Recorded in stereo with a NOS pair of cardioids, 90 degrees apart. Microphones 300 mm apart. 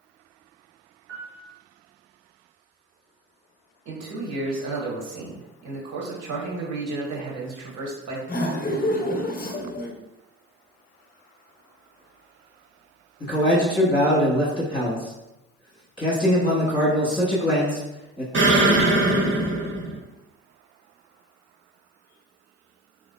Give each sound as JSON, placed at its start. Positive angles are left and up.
{"t": 1.1, "sound": "a piano", "azimuth_deg": -65, "distance_m": 1.1}
{"t": 3.9, "sound": "a man speaking", "azimuth_deg": -65, "distance_m": 1.1}
{"t": 8.3, "sound": "laughter", "azimuth_deg": 30, "distance_m": 0.5}
{"t": 13.2, "sound": "a man speaking", "azimuth_deg": 15, "distance_m": 0.8}
{"t": 18.3, "sound": "an explosion", "azimuth_deg": -40, "distance_m": 0.8}